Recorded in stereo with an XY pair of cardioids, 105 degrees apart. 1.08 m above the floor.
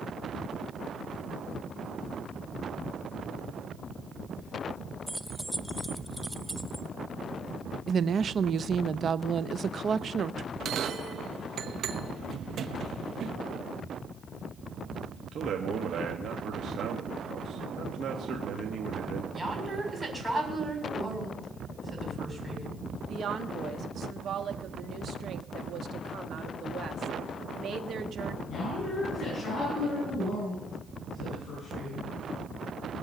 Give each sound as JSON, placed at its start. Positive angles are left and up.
{"t": 5.1, "sound": "keys jangling", "azimuth_deg": -10, "distance_m": 0.6}
{"t": 7.9, "sound": "a woman speaking", "azimuth_deg": -45, "distance_m": 0.7}
{"t": 10.6, "sound": "a bell", "azimuth_deg": -60, "distance_m": 0.9}
{"t": 15.2, "sound": "a man speaking", "azimuth_deg": -60, "distance_m": 1.6}
{"t": 19.3, "sound": "a woman speaking", "azimuth_deg": -10, "distance_m": 6.5}
{"t": 23.1, "sound": "a woman speaking", "azimuth_deg": -55, "distance_m": 1.4}
{"t": 28.5, "sound": "a woman speaking", "azimuth_deg": 55, "distance_m": 9.0}